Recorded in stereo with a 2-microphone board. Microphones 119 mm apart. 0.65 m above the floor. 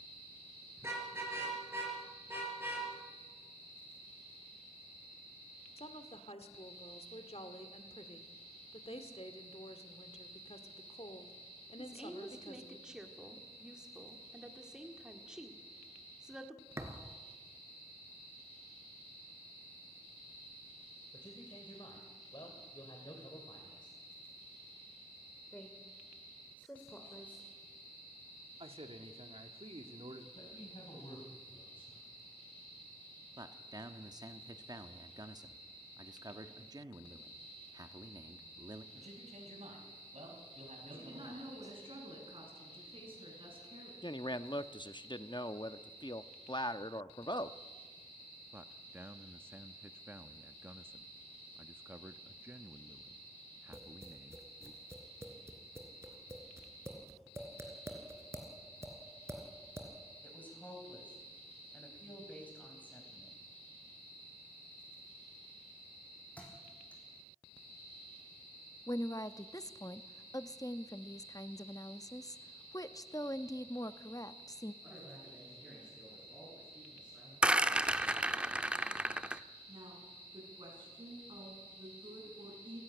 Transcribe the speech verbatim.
Some of the high school girls were jolly and pretty, but they stayed indoors in winter because of the cold, and in His summer because of... His aim was to make it cheerful, useful, and at the same time cheap, so that the... But if you change your mind, well, you'll have no trouble finding us. Great. Swiss spotlights. I said anything I please in order to... Let me have a word with you. But down in the Sandpitch Valley at Gunnison, I discovered a genuine lily, happily named Lily. But if you change your mind, well, you'll have no trouble. I did not know what a struggle it cost him to face her thus carelessly. Jenny Wren looked as if she didn't know whether to feel flattered or provoked. But down in the Sandpitch Valley at Gunnison, I discovered a genuine lily, happily named Lily. It was hopeless, an appeal based on sentiment. When arrived at this point, abstain from these kinds of analysis, which, though indeed more correct, seem... Now, the question of the good or evil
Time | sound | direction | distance
0.8 | a car horn | 20° right (ahead or behind) | 5 m
5.8 | a woman speaking | 55° left (ahead or behind) | 1.7 m
11.8 | a woman speaking | 5° right (ahead or behind) | 2 m
16.8 | a thud | 25° right (ahead or behind) | 1.4 m
21.1 | a man speaking | 40° left (ahead or behind) | 2.5 m
25.5 | a woman speaking | 15° left (ahead or behind) | 2.5 m
28.6 | a man speaking | 55° right (ahead or behind) | 1.6 m
30.4 | a man speaking | 50° left (ahead or behind) | 5 m
33.4 | a man speaking | 35° right (ahead or behind) | 1.2 m
38.9 | a man speaking | 75° right (ahead or behind) | 5.5 m
40.9 | a woman speaking | 45° right (ahead or behind) | 5.5 m
44.0 | a man speaking | 40° left (ahead or behind) | 0.7 m
48.5 | a man speaking | 20° right (ahead or behind) | 0.6 m
53.7 | tapping | 25° right (ahead or behind) | 2.5 m
60.2 | a woman speaking | 10° left (ahead or behind) | 4.5 m
66.4 | a thud | 10° left (ahead or behind) | 4 m
68.9 | a woman speaking | 30° left (ahead or behind) | 0.6 m
74.8 | a man speaking | 10° right (ahead or behind) | 8 m
77.4 | a rattle | 10° right (ahead or behind) | 0.5 m
79.7 | a woman speaking | 45° right (ahead or behind) | 6.5 m